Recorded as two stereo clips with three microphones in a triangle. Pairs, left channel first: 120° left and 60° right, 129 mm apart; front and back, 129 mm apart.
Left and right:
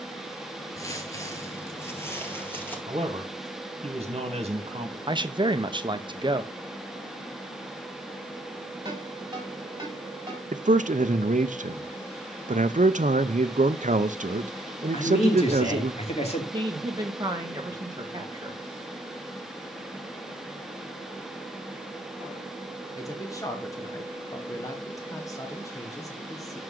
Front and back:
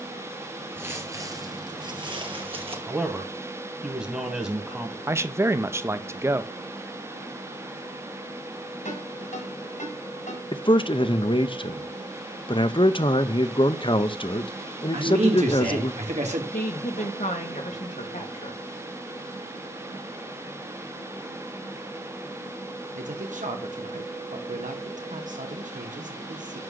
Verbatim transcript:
However, he was known as an accomplished. I should very much like to go. At first it had enraged him, but after a time he had grown callous to it, and accepted it as it. I think I said Pete. He'd been crying ever since her capture. It's a bit sharper tonight, but we're likely to have sudden changes in the sea.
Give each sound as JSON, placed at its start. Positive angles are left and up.
{"t": 0.8, "sound": "footsteps", "azimuth_deg": 130, "distance_m": 1.7}
{"t": 2.9, "sound": "a man speaking", "azimuth_deg": -100, "distance_m": 1.4}
{"t": 5.1, "sound": "a man speaking", "azimuth_deg": -110, "distance_m": 0.8}
{"t": 8.8, "sound": "a ringtone", "azimuth_deg": -5, "distance_m": 4.5}
{"t": 10.5, "sound": "a man speaking", "azimuth_deg": -50, "distance_m": 0.8}
{"t": 14.9, "sound": "a man speaking", "azimuth_deg": 155, "distance_m": 2.5}
{"t": 16.5, "sound": "a woman speaking", "azimuth_deg": 0, "distance_m": 1.8}
{"t": 22.9, "sound": "a man speaking", "azimuth_deg": -175, "distance_m": 1.3}